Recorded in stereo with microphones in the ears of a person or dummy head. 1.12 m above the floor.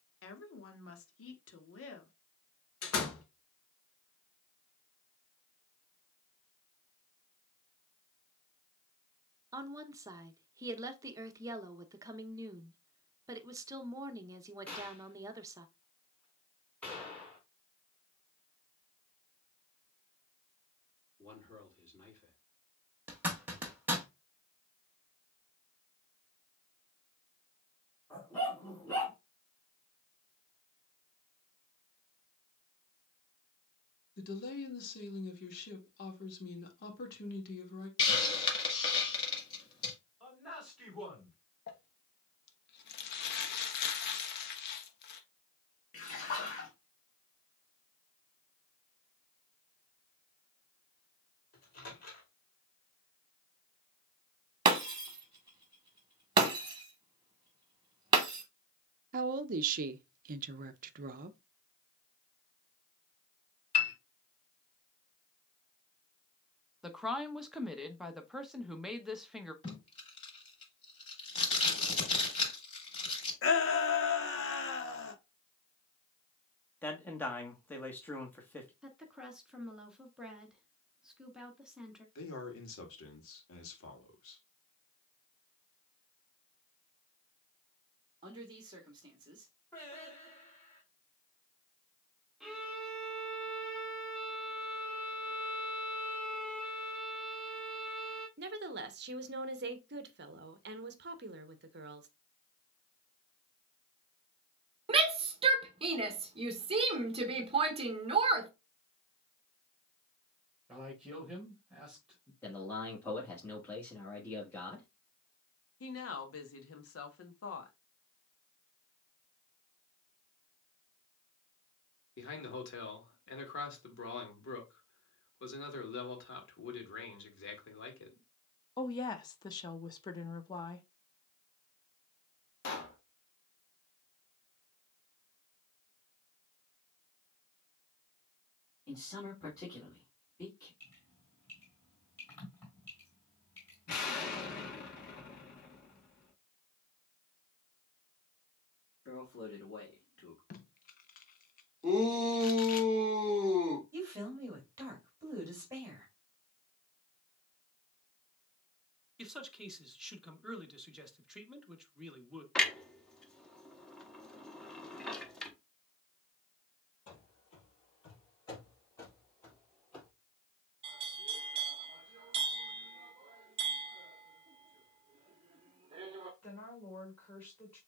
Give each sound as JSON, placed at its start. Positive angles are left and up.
{"t": 0.2, "sound": "a woman speaking", "side_deg": 70, "distance_m": 1.3}
{"t": 2.8, "sound": "a door slam", "side_deg": 80, "distance_m": 1.2}
{"t": 9.5, "sound": "a woman speaking", "side_deg": -20, "distance_m": 0.7}
{"t": 14.7, "sound": "a gunshot", "side_deg": 10, "distance_m": 4.0}
{"t": 21.2, "sound": "a man speaking", "side_deg": 15, "distance_m": 2.0}
{"t": 23.1, "sound": "a zipper", "side_deg": -10, "distance_m": 0.7}
{"t": 28.1, "sound": "a dog barking", "side_deg": 15, "distance_m": 4.0}
{"t": 34.2, "sound": "a woman speaking", "side_deg": 55, "distance_m": 1.9}
{"t": 38.0, "sound": "a hiss", "side_deg": 30, "distance_m": 1.4}
{"t": 40.2, "sound": "a man speaking", "side_deg": 0, "distance_m": 4.0}
{"t": 41.7, "sound": "crumpling", "side_deg": 60, "distance_m": 1.1}
{"t": 45.9, "sound": "a splash", "side_deg": 45, "distance_m": 1.9}
{"t": 51.5, "sound": "a microwave", "side_deg": 50, "distance_m": 2.0}
{"t": 54.6, "sound": "breaking glass", "side_deg": -25, "distance_m": 1.3}
{"t": 59.1, "sound": "a woman speaking", "side_deg": -50, "distance_m": 0.5}
{"t": 63.7, "sound": "a piano", "side_deg": 50, "distance_m": 3.0}
{"t": 66.8, "sound": "a woman speaking", "side_deg": 0, "distance_m": 0.8}
{"t": 69.6, "sound": "tape being pulled", "side_deg": 35, "distance_m": 3.0}
{"t": 73.4, "sound": "a shout", "side_deg": 65, "distance_m": 1.2}
{"t": 76.8, "sound": "a man speaking", "side_deg": 10, "distance_m": 1.2}
{"t": 78.8, "sound": "a woman speaking", "side_deg": -5, "distance_m": 0.8}
{"t": 82.2, "sound": "a man speaking", "side_deg": 80, "distance_m": 1.7}
{"t": 88.2, "sound": "a man speaking", "side_deg": -20, "distance_m": 1.0}
{"t": 89.7, "sound": "singing", "side_deg": 15, "distance_m": 3.5}
{"t": 92.4, "sound": "a violin", "side_deg": 0, "distance_m": 1.5}
{"t": 98.4, "sound": "a woman speaking", "side_deg": -55, "distance_m": 0.7}
{"t": 104.9, "sound": "a shout", "side_deg": -30, "distance_m": 0.9}
{"t": 110.7, "sound": "a man speaking", "side_deg": 0, "distance_m": 3.5}
{"t": 112.4, "sound": "a man speaking", "side_deg": 15, "distance_m": 1.4}
{"t": 115.8, "sound": "a woman speaking", "side_deg": 70, "distance_m": 1.2}
{"t": 122.2, "sound": "a man speaking", "side_deg": 65, "distance_m": 1.8}
{"t": 128.8, "sound": "a woman speaking", "side_deg": 20, "distance_m": 0.8}
{"t": 132.6, "sound": "a pop", "side_deg": 75, "distance_m": 1.3}
{"t": 138.9, "sound": "a man speaking", "side_deg": 20, "distance_m": 2.5}
{"t": 140.8, "sound": "dripping", "side_deg": 15, "distance_m": 4.5}
{"t": 143.9, "sound": "an explosion", "side_deg": 55, "distance_m": 1.6}
{"t": 149.1, "sound": "a man speaking", "side_deg": 60, "distance_m": 1.7}
{"t": 150.5, "sound": "tape being pulled", "side_deg": 45, "distance_m": 0.6}
{"t": 151.8, "sound": "a shout", "side_deg": -5, "distance_m": 2.0}
{"t": 153.9, "sound": "a woman speaking", "side_deg": -10, "distance_m": 2.5}
{"t": 159.2, "sound": "a man speaking", "side_deg": -5, "distance_m": 1.0}
{"t": 162.6, "sound": "a clunk", "side_deg": 5, "distance_m": 1.0}
{"t": 167.1, "sound": "running footsteps", "side_deg": 50, "distance_m": 1.7}
{"t": 170.8, "sound": "a bell", "side_deg": -35, "distance_m": 0.8}
{"t": 176.4, "sound": "a woman speaking", "side_deg": 15, "distance_m": 4.5}